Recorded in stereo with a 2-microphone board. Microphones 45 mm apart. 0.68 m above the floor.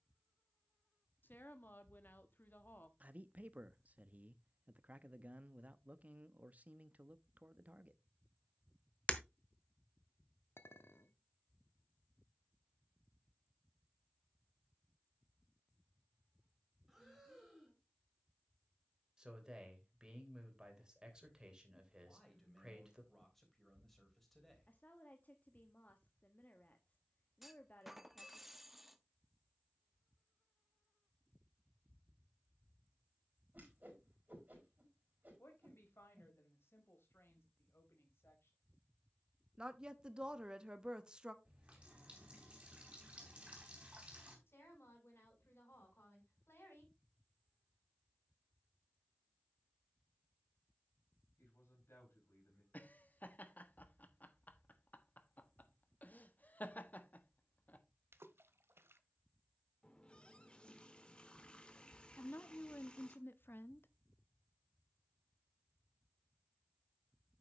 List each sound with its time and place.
1.2 s a woman speaking: 50° left (ahead or behind), 1.4 m
3.0 s a man speaking: 30° right (ahead or behind), 0.6 m
9.1 s breaking glass: 25° left (ahead or behind), 1.0 m
10.6 s a clink: 65° left (ahead or behind), 0.8 m
16.9 s breathing: centre (ahead or behind), 5.5 m
19.2 s a man speaking: 15° right (ahead or behind), 3 m
22.0 s a man speaking: 5° left (ahead or behind), 3.5 m
24.7 s a woman speaking: 40° left (ahead or behind), 1.1 m
27.4 s a clunk: 5° right (ahead or behind), 0.7 m
33.5 s a whoosh: 35° right (ahead or behind), 4 m
35.4 s a woman speaking: 60° left (ahead or behind), 3.5 m
39.6 s a woman speaking: 15° right (ahead or behind), 0.9 m
41.5 s a running tap: 25° right (ahead or behind), 3.5 m
44.5 s a woman speaking: 65° left (ahead or behind), 6 m
51.4 s a man speaking: 80° left, 5 m
52.7 s laughter: 40° left (ahead or behind), 1.2 m
58.1 s a splash: 65° right (ahead or behind), 0.8 m
59.8 s a running tap: 20° left (ahead or behind), 1.2 m
62.2 s a woman speaking: 55° left (ahead or behind), 0.9 m